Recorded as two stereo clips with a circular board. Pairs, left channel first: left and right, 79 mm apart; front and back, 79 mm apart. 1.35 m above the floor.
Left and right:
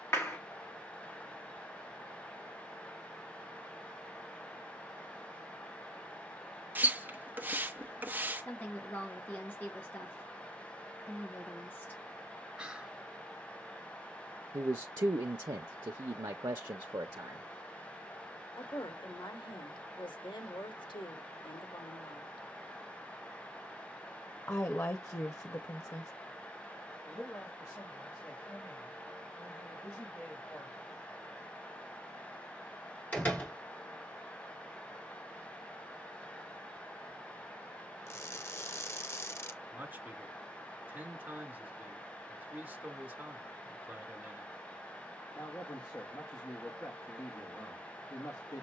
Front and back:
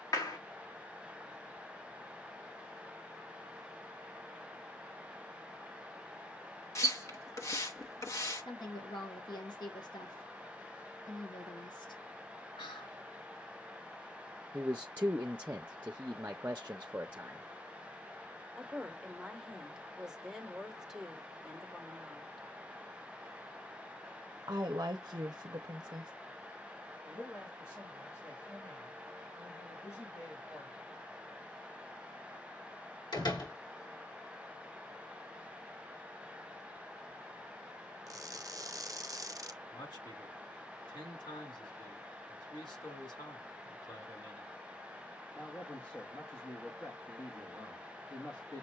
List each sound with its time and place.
0.1 s a clap: 35° left, 1.8 m
6.8 s a splash: 30° right, 0.9 m
8.4 s a woman speaking: 25° left, 1.3 m
12.6 s whispering: 5° right, 3.5 m
14.5 s a man speaking: 115° right, 0.5 m
18.6 s a woman speaking: 100° left, 1.3 m
24.5 s a woman speaking: 145° left, 0.6 m
27.0 s a man speaking: 45° left, 2.5 m
33.1 s a door slam: 25° left, 2.5 m
38.1 s crushing: 145° left, 0.5 m
39.7 s a man speaking: 20° right, 2 m
45.4 s a man speaking: 40° left, 1.7 m